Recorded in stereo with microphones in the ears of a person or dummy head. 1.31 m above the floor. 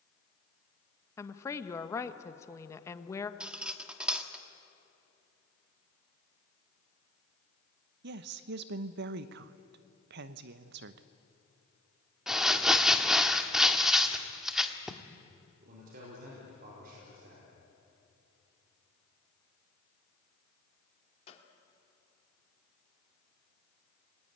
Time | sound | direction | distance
1.2 | a woman speaking | 15° left (ahead or behind) | 1.2 m
3.4 | cutlery clinking | 5° right (ahead or behind) | 1.4 m
8.0 | a woman speaking | 60° right (ahead or behind) | 1.0 m
12.3 | crumpling | 5° right (ahead or behind) | 1.1 m
15.6 | a man speaking | 55° right (ahead or behind) | 5 m
21.3 | a gunshot | 35° left (ahead or behind) | 2.5 m